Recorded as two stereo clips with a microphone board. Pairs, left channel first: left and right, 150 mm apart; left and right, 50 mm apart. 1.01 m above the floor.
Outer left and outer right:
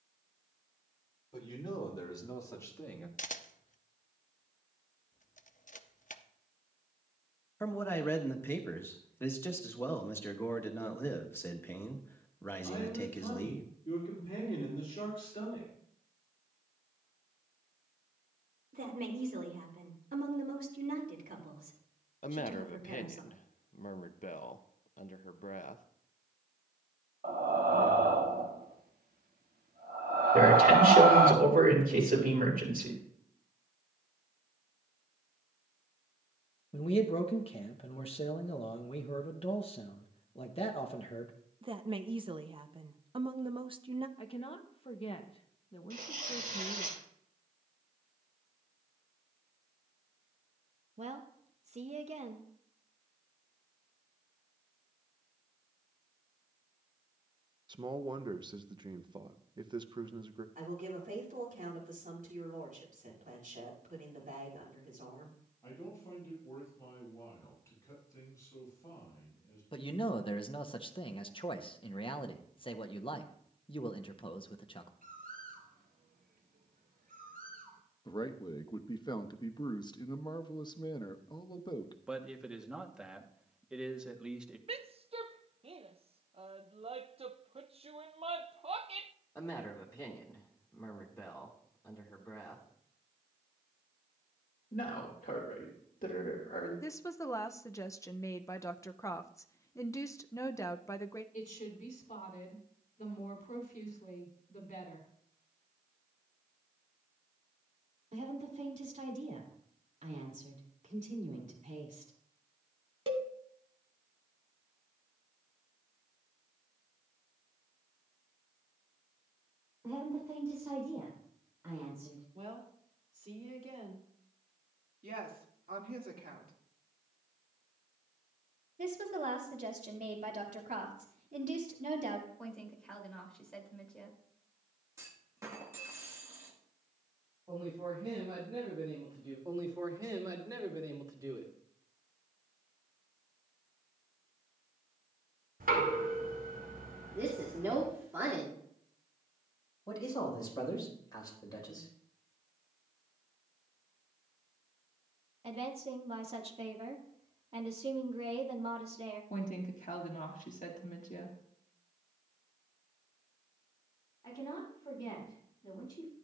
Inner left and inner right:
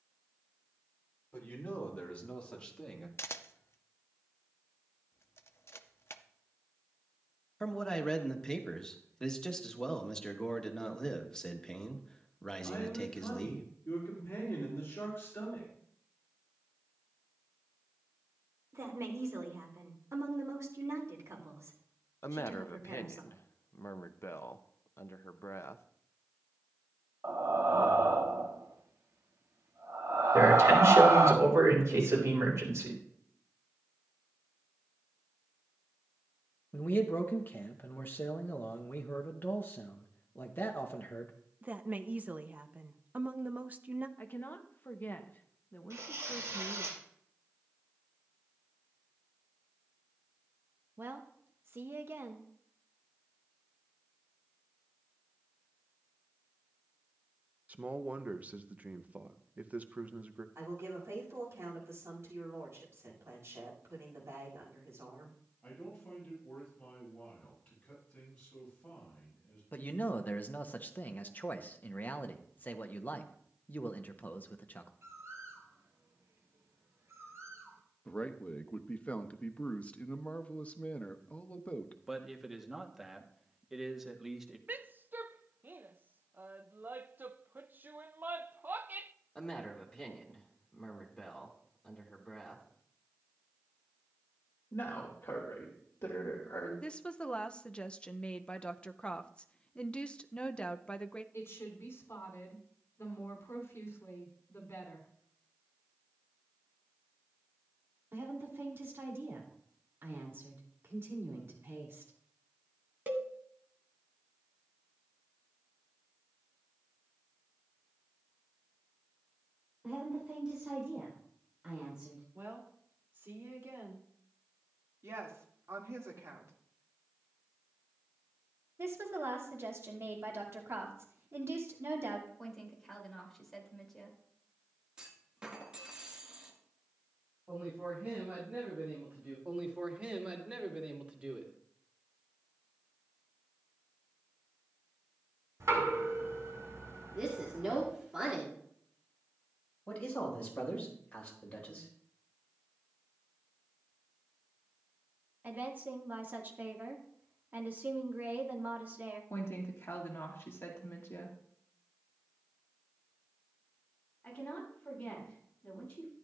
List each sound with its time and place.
1.3 s a man speaking: 35° left (ahead or behind), 3.5 m; by 3.1 s 5° left (ahead or behind), 1.8 m
3.2 s a camera shutter: 60° left (ahead or behind), 0.6 m
7.6 s a man speaking: 15° left (ahead or behind), 1.3 m
12.6 s a man speaking: 40° left (ahead or behind), 3.5 m
18.7 s a woman speaking: 85° right, 3 m
22.2 s a woman speaking: 60° left (ahead or behind), 0.6 m
27.2 s breathing: 85° right, 1.1 m
30.3 s a man speaking: 75° right (ahead or behind), 4.5 m
36.7 s a man speaking: 40° left (ahead or behind), 0.9 m
41.6 s a woman speaking: 35° right (ahead or behind), 0.8 m
44.2 s a woman speaking: 40° left (ahead or behind), 0.9 m
45.9 s tearing paper: 70° right (ahead or behind), 3.5 m
51.0 s a woman speaking: 50° right (ahead or behind), 0.7 m
57.7 s a man speaking: 30° right (ahead or behind), 0.7 m
60.5 s a woman speaking: 65° right (ahead or behind), 7 m
65.6 s a man speaking: 20° left (ahead or behind), 7 m
69.7 s a man speaking: 35° left (ahead or behind), 0.9 m
75.0 s a bird: 70° right (ahead or behind), 2.5 m
78.0 s a man speaking: 30° left (ahead or behind), 0.8 m
82.1 s a man speaking: 5° right (ahead or behind), 1.1 m
84.7 s a woman speaking: 40° right (ahead or behind), 0.5 m
89.3 s a woman speaking: 15° left (ahead or behind), 1.6 m
94.7 s a man speaking: 65° left (ahead or behind), 1.9 m
96.8 s a woman speaking: 20° left (ahead or behind), 0.5 m
101.3 s a woman speaking: 60° left (ahead or behind), 3.5 m
108.1 s a woman speaking: 55° right (ahead or behind), 3 m
113.1 s a cowbell: 40° right (ahead or behind), 1.4 m
119.8 s a woman speaking: 20° right (ahead or behind), 4 m
122.3 s a woman speaking: 50° right (ahead or behind), 3 m
125.0 s a woman speaking: 70° right (ahead or behind), 2 m
128.8 s a woman speaking: 60° right (ahead or behind), 2.5 m
132.4 s a woman speaking: 5° left (ahead or behind), 3 m
135.0 s a clunk: 20° right (ahead or behind), 2 m
137.5 s a man speaking: 30° right (ahead or behind), 7 m
139.4 s a man speaking: 25° right (ahead or behind), 2.5 m
145.6 s knocking: 75° right (ahead or behind), 5 m
147.2 s a woman speaking: 15° right (ahead or behind), 2.5 m
149.9 s a man speaking: 25° left (ahead or behind), 4.5 m
155.4 s a woman speaking: 40° right (ahead or behind), 2 m
159.3 s a woman speaking: 55° left (ahead or behind), 1.9 m
164.2 s a woman speaking: 25° left (ahead or behind), 7 m